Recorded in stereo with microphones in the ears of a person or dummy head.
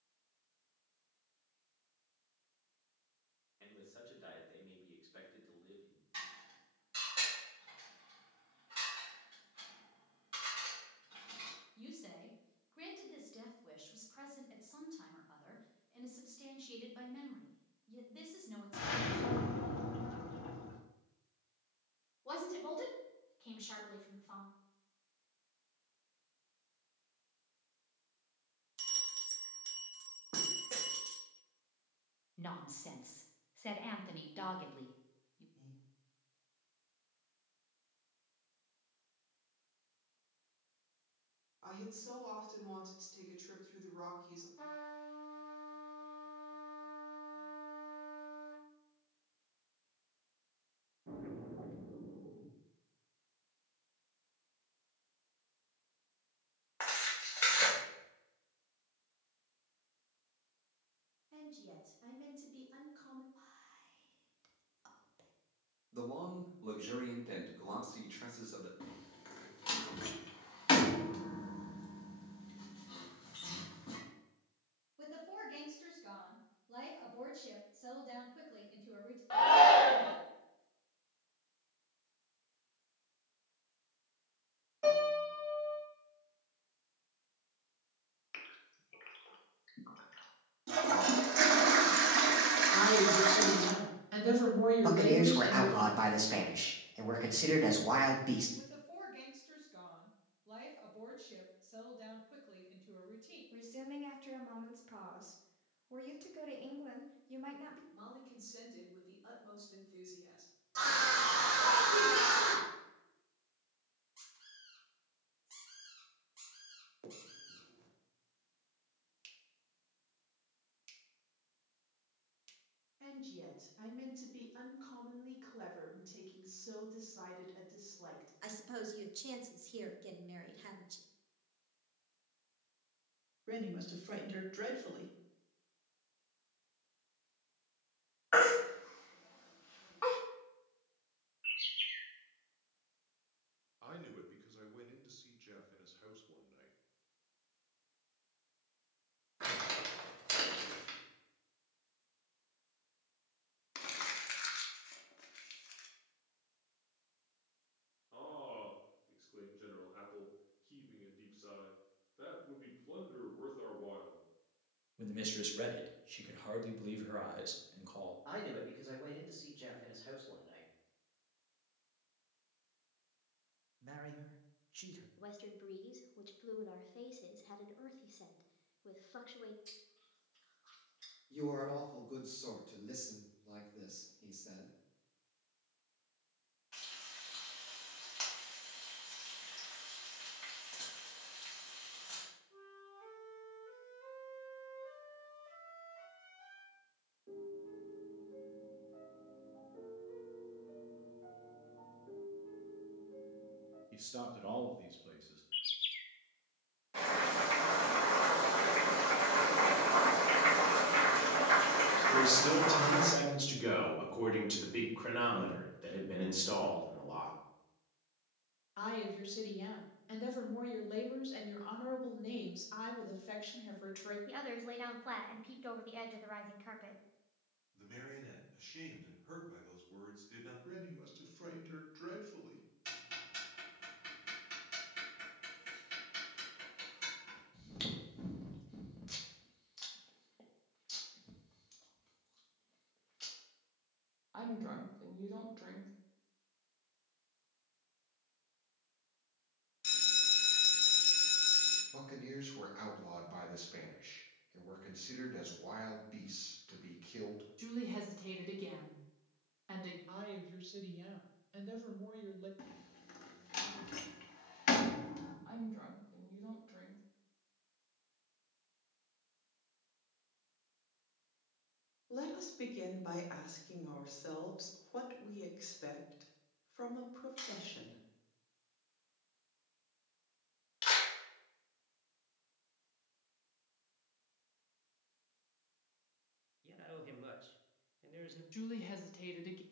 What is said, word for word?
And with such a diet, they may be expected to live You say, granted this death wish was present at some time or other and is substantiated by memory. Yet this is no explanation. Wasn't it bolted? Came sharply from the phone. Nonsense, said Anthony doggedly. You I had so often wanted to take a trip through the Rockies. And yet, I meant to be uncommon wide open. The long, luxuriant, and glossy tresses of the With the four gangsters gone, life aboard ship settled down quickly into a routine. And therefore your Buccaneers were outlawed by the Spanish and were considered as wild beasts. With the four gangsters gone, life aboard ship settled down quickly into a routine. Resuming after a moment's pause. Were you to go to England, you might not be. Molly consented with the utmost enthusiasm. And yet, I meant to be uncommonly clever in taking so decided a dislike. I suppose you have chances here of getting married, haven't you? Brandy must have frightened her dreadfully. I knew it because I went in to see Jeff in his house one night. Ah, exclaimed General Apple, heaving a deep sigh. That would be plunder worth our while. When the mistress read it, she could hardly believe her eyes, and called, I knew it because I went in to see Jeff in his house one night. Marry her? Cheat her? The western breeze, which blew in our faces, had an earthy scent, with fluctuating... You are an awful good sort to listen like this, he said. He stopped at all of these places. There is still ten seconds to go, according to the big chronometer that had been installed in the lock. I, as your city am, and evermore your labors and your honorable names, I with affection have retraced. The others lay down flat and peeped over the edge of the rising carpet. The marionette, ashamed and hurt by those words, did not. Brandy must have frightened her dreadfully. I'm drunk, and you don't drink. Buccaneers were outlawed by the Spanish and were considered as wild beasts to be killed. Julie hesitated again, and again. I, as your city am, and evermore your la- I'm drunk, and you don't drink. Let us begin by asking ourselves what we expect from a profession. Yet I owe him much, and there is no. Julie hesitated again.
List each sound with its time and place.
3.6 s a man speaking: 20° right (ahead or behind), 1.9 m
6.1 s dishes clattering: 30° right (ahead or behind), 2.0 m
11.8 s a woman speaking: 5° right (ahead or behind), 1.1 m
18.7 s a whoosh: 70° left (ahead or behind), 0.7 m
22.2 s a woman speaking: 5° left (ahead or behind), 1.3 m
28.8 s a bell: 80° right, 0.7 m
32.4 s a woman speaking: 15° left (ahead or behind), 0.6 m
35.5 s breathing: 60° right (ahead or behind), 2 m
41.6 s a woman speaking: 50° right (ahead or behind), 1.5 m
44.6 s a trumpet: 20° left (ahead or behind), 0.8 m
51.1 s a splash: 60° right (ahead or behind), 1.2 m
56.8 s tearing paper: 10° left (ahead or behind), 1.2 m
61.3 s a woman speaking: 65° right (ahead or behind), 1.5 m
63.4 s whispering: 85° right, 0.8 m
65.9 s a man speaking: 40° right (ahead or behind), 1.2 m
68.8 s a door slam: 25° left (ahead or behind), 0.6 m
75.0 s a woman speaking: 75° right (ahead or behind), 0.9 m
79.3 s a shout: 20° left (ahead or behind), 1.0 m
84.8 s a piano: 20° right (ahead or behind), 1.5 m
88.3 s a gasp: 60° left (ahead or behind), 0.9 m
90.7 s a toilet flushing: 65° right (ahead or behind), 0.5 m
92.7 s a woman speaking: 80° right, 1.5 m
94.8 s a man speaking: 20° right (ahead or behind), 0.9 m
98.6 s a woman speaking: 40° right (ahead or behind), 1.1 m
103.5 s a woman speaking: 35° right (ahead or behind), 0.8 m
107.9 s a woman speaking: 80° right, 1.6 m
110.8 s a scream: 80° right, 1.1 m
114.2 s a squeak: 35° right (ahead or behind), 1.0 m
117.0 s a finger snap: 65° right (ahead or behind), 0.7 m
123.0 s a woman speaking: 60° right (ahead or behind), 1.6 m
128.4 s a woman speaking: 60° right (ahead or behind), 0.7 m
133.5 s a man speaking: 50° right (ahead or behind), 0.9 m
138.3 s a baby crying: 10° left (ahead or behind), 0.7 m
141.4 s a bird: 10° right (ahead or behind), 1.1 m
143.8 s a man speaking: 60° right (ahead or behind), 0.8 m
149.4 s crumpling: 75° right (ahead or behind), 1.4 m
153.8 s crumpling: 60° left (ahead or behind), 0.6 m
158.1 s a man speaking: 15° right (ahead or behind), 1.9 m
165.0 s a man speaking: 45° right (ahead or behind), 1.0 m
168.2 s a man speaking: 25° right (ahead or behind), 1.5 m
173.8 s a man speaking: 85° right, 0.6 m
175.2 s a woman speaking: 60° left (ahead or behind), 0.5 m
179.7 s chewing: 50° right (ahead or behind), 2 m
181.3 s a man speaking: 45° right (ahead or behind), 2 m
186.7 s frying: centre (ahead or behind), 2.0 m
192.5 s a flute: 30° right (ahead or behind), 1.9 m
197.3 s a piano: 50° right (ahead or behind), 1.3 m
203.9 s a man speaking: 40° right (ahead or behind), 0.5 m
205.5 s a bird: 60° left (ahead or behind), 0.5 m
206.9 s boiling: 35° right (ahead or behind), 1.6 m
212.1 s a man speaking: 5° right (ahead or behind), 1.7 m
218.8 s a woman speaking: 40° left (ahead or behind), 0.8 m
224.3 s a woman speaking: 10° right (ahead or behind), 0.7 m
227.7 s a man speaking: 75° right (ahead or behind), 1.9 m
230.7 s a man speaking: 75° right (ahead or behind), 1.2 m
232.8 s ticking: 55° right (ahead or behind), 2 m
237.5 s chewing: centre (ahead or behind), 0.8 m
244.3 s a woman speaking: 20° right (ahead or behind), 0.5 m
249.8 s a bell: 85° left, 0.7 m
251.9 s a man speaking: 50° right (ahead or behind), 1.2 m
257.6 s a woman speaking: 30° right (ahead or behind), 1.2 m
260.1 s a woman speaking: 40° right (ahead or behind), 0.8 m
262.6 s a door slam: 45° left (ahead or behind), 0.5 m
265.4 s a woman speaking: 30° right (ahead or behind), 2 m
272.1 s a woman speaking: 65° left (ahead or behind), 0.8 m
277.4 s a camera shutter: 35° left (ahead or behind), 0.9 m
280.8 s a clap: 35° left (ahead or behind), 0.5 m
286.6 s a man speaking: 40° right (ahead or behind), 0.7 m
288.5 s a woman speaking: 45° left (ahead or behind), 0.5 m